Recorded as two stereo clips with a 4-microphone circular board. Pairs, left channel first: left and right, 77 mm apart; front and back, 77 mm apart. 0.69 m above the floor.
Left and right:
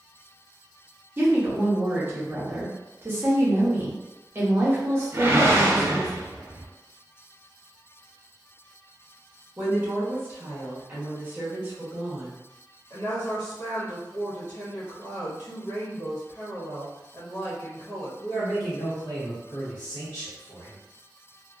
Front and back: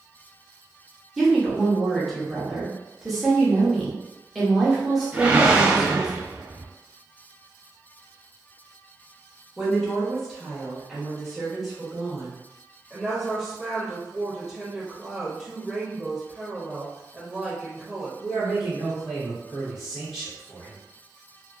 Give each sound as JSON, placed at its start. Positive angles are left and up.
{"t": 1.2, "sound": "a woman speaking", "azimuth_deg": -90, "distance_m": 0.8}
{"t": 5.1, "sound": "a whoosh", "azimuth_deg": -115, "distance_m": 0.5}
{"t": 9.6, "sound": "a woman speaking", "azimuth_deg": -85, "distance_m": 1.1}
{"t": 12.9, "sound": "a woman speaking", "azimuth_deg": 95, "distance_m": 1.2}
{"t": 18.2, "sound": "a man speaking", "azimuth_deg": 90, "distance_m": 1.1}